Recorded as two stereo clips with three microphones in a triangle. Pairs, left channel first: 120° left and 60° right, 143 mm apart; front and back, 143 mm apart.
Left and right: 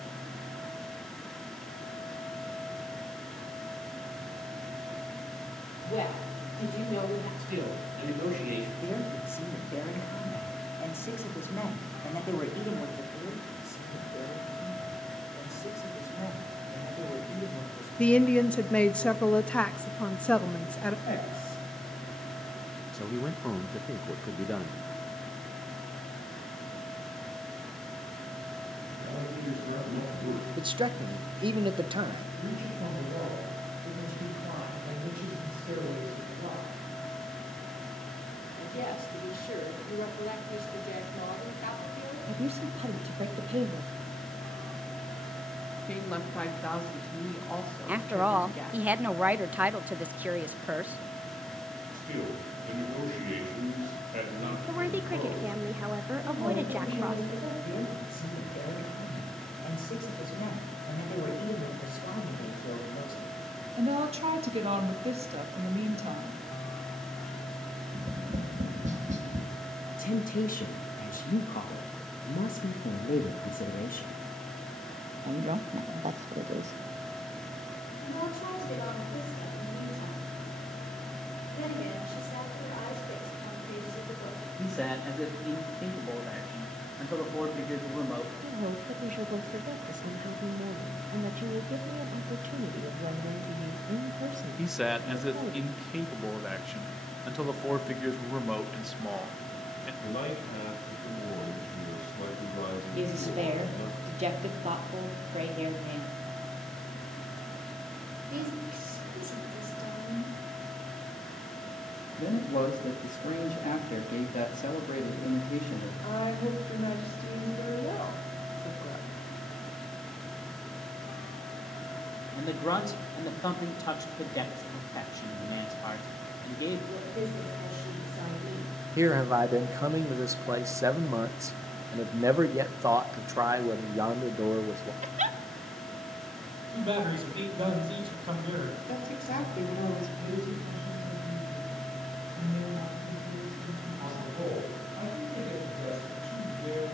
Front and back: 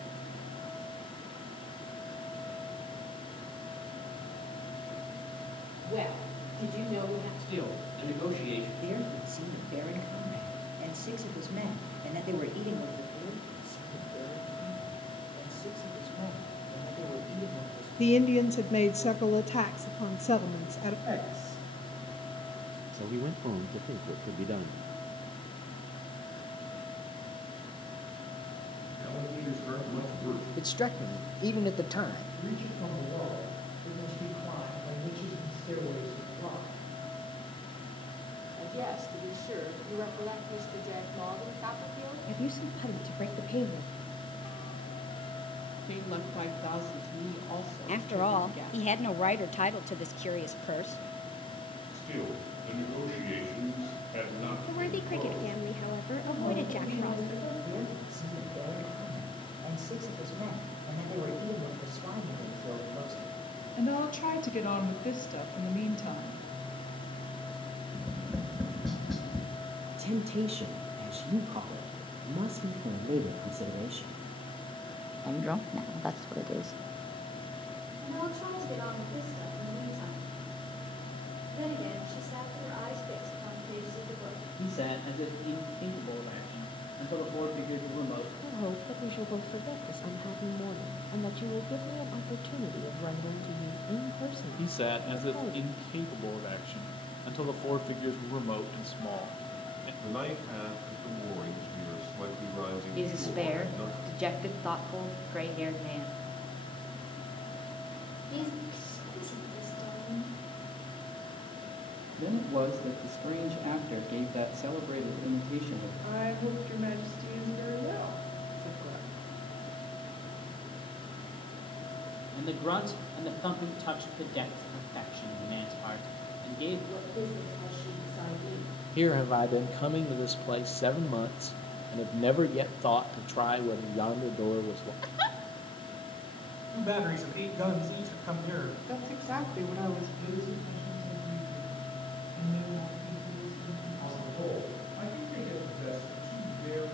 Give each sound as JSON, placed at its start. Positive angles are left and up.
{"t": 5.8, "sound": "a woman speaking", "azimuth_deg": 155, "distance_m": 3.5}
{"t": 7.4, "sound": "a man speaking", "azimuth_deg": -55, "distance_m": 6.0}
{"t": 8.8, "sound": "a man speaking", "azimuth_deg": -165, "distance_m": 2.5}
{"t": 13.1, "sound": "a man speaking", "azimuth_deg": 50, "distance_m": 4.0}
{"t": 18.0, "sound": "a woman speaking", "azimuth_deg": 40, "distance_m": 1.0}
{"t": 21.1, "sound": "a man speaking", "azimuth_deg": 115, "distance_m": 5.5}
{"t": 22.9, "sound": "a man speaking", "azimuth_deg": -155, "distance_m": 0.5}
{"t": 28.9, "sound": "a man speaking", "azimuth_deg": -70, "distance_m": 9.0}
{"t": 30.6, "sound": "a man speaking", "azimuth_deg": -40, "distance_m": 0.8}
{"t": 32.4, "sound": "a man speaking", "azimuth_deg": -55, "distance_m": 5.0}
{"t": 38.6, "sound": "a woman speaking", "azimuth_deg": 115, "distance_m": 2.5}
{"t": 42.3, "sound": "a woman speaking", "azimuth_deg": -15, "distance_m": 1.4}
{"t": 45.9, "sound": "a woman speaking", "azimuth_deg": 40, "distance_m": 1.7}
{"t": 47.9, "sound": "a woman speaking", "azimuth_deg": 20, "distance_m": 0.6}
{"t": 51.9, "sound": "a man speaking", "azimuth_deg": -40, "distance_m": 6.5}
{"t": 54.7, "sound": "a woman speaking", "azimuth_deg": 15, "distance_m": 1.1}
{"t": 56.2, "sound": "a woman speaking", "azimuth_deg": -5, "distance_m": 7.0}
{"t": 57.6, "sound": "a man speaking", "azimuth_deg": 120, "distance_m": 5.5}
{"t": 63.8, "sound": "a woman speaking", "azimuth_deg": -15, "distance_m": 1.8}
{"t": 67.9, "sound": "tapping", "azimuth_deg": -90, "distance_m": 2.0}
{"t": 69.9, "sound": "a woman speaking", "azimuth_deg": 135, "distance_m": 1.0}
{"t": 75.2, "sound": "a woman speaking", "azimuth_deg": -95, "distance_m": 0.8}
{"t": 78.0, "sound": "a woman speaking", "azimuth_deg": 115, "distance_m": 4.0}
{"t": 84.6, "sound": "a man speaking", "azimuth_deg": 30, "distance_m": 2.0}
{"t": 88.4, "sound": "a woman speaking", "azimuth_deg": -50, "distance_m": 1.1}
{"t": 94.6, "sound": "a man speaking", "azimuth_deg": 25, "distance_m": 1.1}
{"t": 100.0, "sound": "a man speaking", "azimuth_deg": 95, "distance_m": 6.0}
{"t": 103.0, "sound": "a woman speaking", "azimuth_deg": -95, "distance_m": 2.5}
{"t": 108.3, "sound": "a woman speaking", "azimuth_deg": -55, "distance_m": 4.0}
{"t": 112.2, "sound": "a man speaking", "azimuth_deg": 145, "distance_m": 2.0}
{"t": 116.0, "sound": "a woman speaking", "azimuth_deg": 170, "distance_m": 3.0}
{"t": 122.3, "sound": "a man speaking", "azimuth_deg": 55, "distance_m": 1.8}
{"t": 126.9, "sound": "a woman speaking", "azimuth_deg": -55, "distance_m": 3.5}
{"t": 129.0, "sound": "a man speaking", "azimuth_deg": 0, "distance_m": 0.9}
{"t": 135.0, "sound": "a giggle", "azimuth_deg": -55, "distance_m": 0.8}
{"t": 136.7, "sound": "a man speaking", "azimuth_deg": -110, "distance_m": 4.0}
{"t": 138.9, "sound": "a woman speaking", "azimuth_deg": 100, "distance_m": 3.5}
{"t": 140.2, "sound": "a woman speaking", "azimuth_deg": -35, "distance_m": 8.5}
{"t": 144.0, "sound": "a man speaking", "azimuth_deg": -10, "distance_m": 9.0}